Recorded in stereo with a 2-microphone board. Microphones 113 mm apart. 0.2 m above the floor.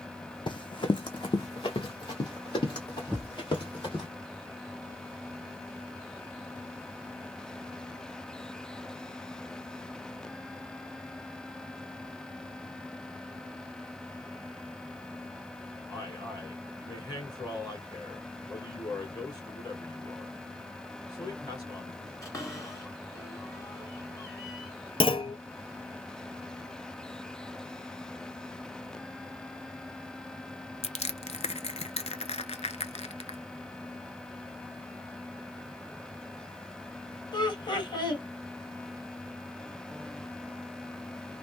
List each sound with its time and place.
0.5 s running footsteps: 45° left (ahead or behind), 0.5 m
3.1 s a thud: 15° left (ahead or behind), 1.9 m
15.9 s a man speaking: 35° left (ahead or behind), 2.5 m
22.2 s a cupboard door: 30° left (ahead or behind), 2 m
25.0 s a clunk: 50° left (ahead or behind), 0.7 m
30.8 s crushing: 70° left (ahead or behind), 0.5 m
37.3 s laughter: 40° left (ahead or behind), 1.5 m